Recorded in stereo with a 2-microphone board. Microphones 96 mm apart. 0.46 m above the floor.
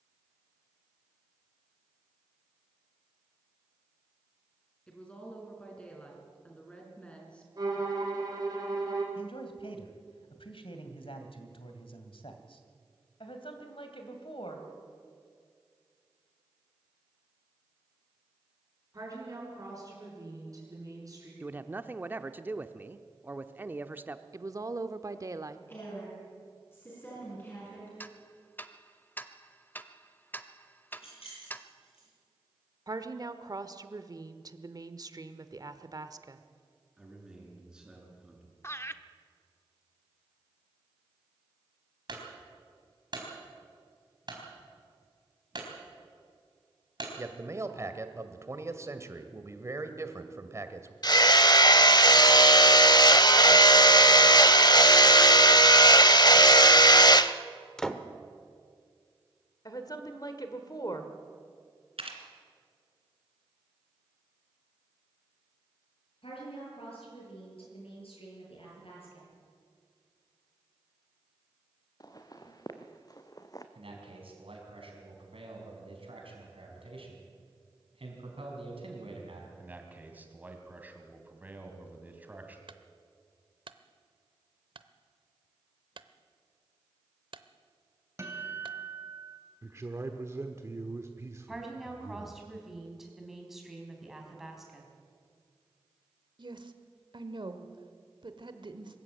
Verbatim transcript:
It was all over by daylight, and the red men... He enjoys Peter, appreciating his attitude toward his own sex. I've had something like it before. Partillon crossed the ravine to the main street. He would have nothing whatever to do with me, or with any of her step... It was all over by daylight. Error. System encountered. Party now crossed a ravine to the main stream of the Athabasca. I remained silent-footed. Ah! Yet the mail packet of the twentieth century will be very different from packets... I've had something like it before. Party now crossed a ravine to the main stream of the Athabasca. In that case, the light pressure will prevail over the attraction of gravitation and propel the attenuated matter. In that case, the light pressure will prevail over the attraction. The picture I present to you is peaceful. Party now crossed a ravine to the main stream of the Athabasca. Yes, I know, but that didn't...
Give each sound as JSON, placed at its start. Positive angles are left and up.
{"t": 4.9, "sound": "a woman speaking", "side_deg": 15, "distance_m": 4.5}
{"t": 7.6, "sound": "a violin", "side_deg": -40, "distance_m": 4.0}
{"t": 9.2, "sound": "a man speaking", "side_deg": 70, "distance_m": 2.0}
{"t": 13.2, "sound": "a woman speaking", "side_deg": 65, "distance_m": 3.0}
{"t": 18.9, "sound": "a woman speaking", "side_deg": -40, "distance_m": 7.5}
{"t": 21.4, "sound": "a man speaking", "side_deg": -20, "distance_m": 0.7}
{"t": 24.3, "sound": "a woman speaking", "side_deg": -35, "distance_m": 0.9}
{"t": 25.7, "sound": "a woman speaking", "side_deg": 25, "distance_m": 6.0}
{"t": 28.0, "sound": "ticking", "side_deg": 20, "distance_m": 0.8}
{"t": 30.9, "sound": "keys jangling", "side_deg": 80, "distance_m": 9.0}
{"t": 32.9, "sound": "a woman speaking", "side_deg": -40, "distance_m": 1.0}
{"t": 37.0, "sound": "a man speaking", "side_deg": -5, "distance_m": 5.0}
{"t": 38.6, "sound": "laughter", "side_deg": 25, "distance_m": 0.8}
{"t": 42.1, "sound": "a clunk", "side_deg": -50, "distance_m": 4.0}
{"t": 47.2, "sound": "a man speaking", "side_deg": -30, "distance_m": 1.6}
{"t": 51.0, "sound": "hammering", "side_deg": 50, "distance_m": 0.6}
{"t": 57.8, "sound": "a door slam", "side_deg": 5, "distance_m": 1.1}
{"t": 59.6, "sound": "a woman speaking", "side_deg": 40, "distance_m": 1.9}
{"t": 62.0, "sound": "a camera shutter", "side_deg": -80, "distance_m": 2.0}
{"t": 66.2, "sound": "a woman speaking", "side_deg": 75, "distance_m": 9.5}
{"t": 72.0, "sound": "footsteps", "side_deg": 40, "distance_m": 2.5}
{"t": 73.8, "sound": "a man speaking", "side_deg": -75, "distance_m": 5.0}
{"t": 79.6, "sound": "a man speaking", "side_deg": -20, "distance_m": 2.5}
{"t": 82.7, "sound": "a clunk", "side_deg": -60, "distance_m": 0.8}
{"t": 88.2, "sound": "a guitar", "side_deg": -30, "distance_m": 3.0}
{"t": 89.6, "sound": "a man speaking", "side_deg": -30, "distance_m": 1.0}
{"t": 91.5, "sound": "a woman speaking", "side_deg": -5, "distance_m": 4.0}
{"t": 96.4, "sound": "a woman speaking", "side_deg": -55, "distance_m": 1.5}